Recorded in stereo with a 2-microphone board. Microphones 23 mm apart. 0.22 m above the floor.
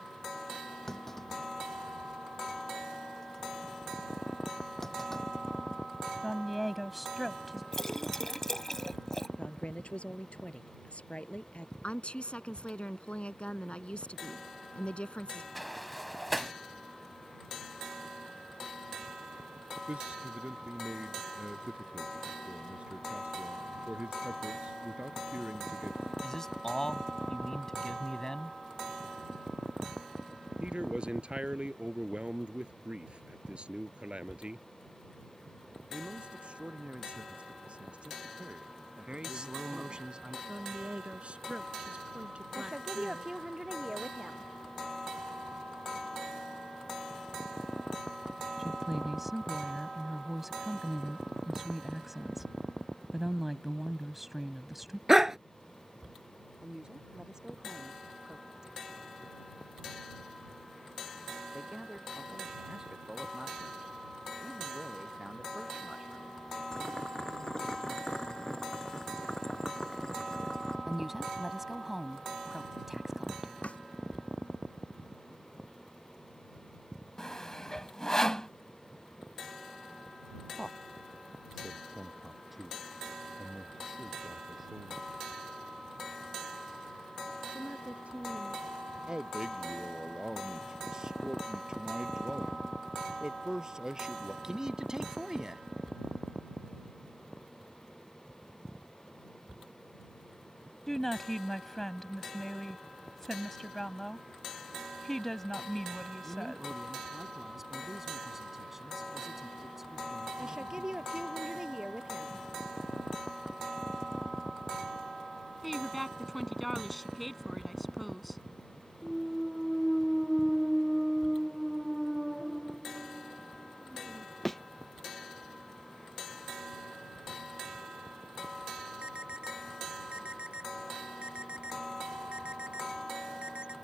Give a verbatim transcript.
Don Diego stroked his Don Greenwich was only twenty, sprightly and... I'm two seconds later in pulling a gun than I used to be, and the difference is... This evidently made uh, difficulties for Mister Castro for his efforts without appearing to get... Is this all you mean to give me, then? Peter was entirely overwhelmed with grief at this new calamity. A most extraordinary circumstance just occurred. Very slow motions on Don Diego stroked his pointed black. I shall give you a few hundred a year with him. She played a simple air, and her voice accompanied it in sweet accents, but unlike the wondrous strain of the string. Amuser, let us go home. They gathered a whole basket full of mushrooms. Even Willie found a first mushroom. Anuta, let us go home, croaked the tax collector. Oh, said Plumcop too, and went to sleep like a soldier. Come up fifteen minutes. I beg you will allow me to escort you to my dwelling. But first I should look. What do you need to take for you? Do not heed my friend, Miss Maylie, said Mister Brownlow. He does not mean what he says. Likewise, by these representations, was attempted to be I shall give you a few hundred a year with him. Pay her back the twenty dollars she paid for it, I suppose.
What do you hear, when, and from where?
0.9 s a clunk: 20° left (ahead or behind)
6.2 s a woman speaking: centre (ahead or behind)
7.7 s a splash: 15° left (ahead or behind)
9.4 s a woman speaking: 65° left (ahead or behind)
11.8 s a woman speaking: 60° left (ahead or behind)
15.6 s a sliding door: centre (ahead or behind)
19.9 s a man speaking: 65° right (ahead or behind)
26.2 s a man speaking: 25° left (ahead or behind)
30.6 s a man speaking: 55° right (ahead or behind)
35.9 s a man speaking: 65° right (ahead or behind)
39.1 s a man speaking: 45° right (ahead or behind)
40.5 s a woman speaking: 60° right (ahead or behind)
42.5 s a woman speaking: 25° right (ahead or behind)
48.6 s a woman speaking: 5° right (ahead or behind)
55.1 s a dog barking: 25° right (ahead or behind)
56.6 s a woman speaking: 25° right (ahead or behind)
61.5 s a man speaking: 25° right (ahead or behind)
66.7 s boiling: 25° left (ahead or behind)
70.9 s a woman speaking: 10° right (ahead or behind)
73.6 s a snare drum: 80° left
77.2 s sawing: 25° left (ahead or behind)
80.6 s a man speaking: centre (ahead or behind)
87.5 s a woman speaking: 80° right
89.1 s a man speaking: 35° right (ahead or behind)
94.4 s a man speaking: 30° right (ahead or behind)
100.9 s a woman speaking: 15° left (ahead or behind)
106.2 s a man speaking: 10° right (ahead or behind)
110.4 s a woman speaking: 35° right (ahead or behind)
115.6 s a woman speaking: centre (ahead or behind)
119.0 s a clunk: 5° right (ahead or behind)
124.5 s a thud: 10° left (ahead or behind)
129.0 s an alarm: 55° right (ahead or behind)